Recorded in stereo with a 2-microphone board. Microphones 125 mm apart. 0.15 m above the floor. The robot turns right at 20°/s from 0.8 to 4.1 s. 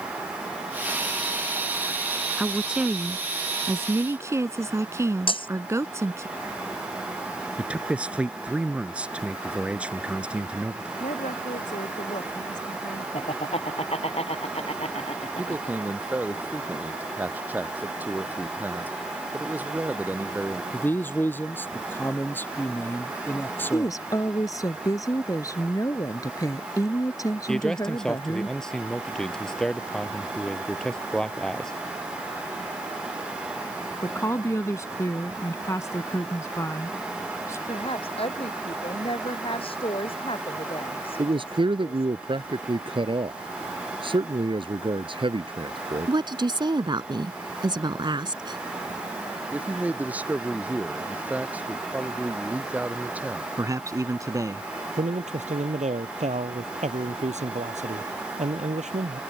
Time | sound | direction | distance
2.4 | a woman speaking | 175° right | ?
5.3 | breaking glass | 45° left (ahead or behind) | ?
7.6 | a man speaking | 10° right (ahead or behind) | ?
11.0 | a woman speaking | 80° left | ?
13.1 | laughter | 55° left (ahead or behind) | ?
15.4 | a man speaking | 15° right (ahead or behind) | ?
20.7 | a man speaking | 15° left (ahead or behind) | ?
23.7 | a woman speaking | 30° left (ahead or behind) | ?
27.5 | a man speaking | 5° left (ahead or behind) | ?
34.0 | a woman speaking | 25° left (ahead or behind) | ?
37.7 | a woman speaking | 45° left (ahead or behind) | ?
41.2 | a man speaking | 45° right (ahead or behind) | ?
46.1 | a woman speaking | 40° right (ahead or behind) | ?
49.5 | a man speaking | 10° right (ahead or behind) | ?
53.6 | a man speaking | 25° right (ahead or behind) | ?
55.0 | a man speaking | 70° right (ahead or behind) | ?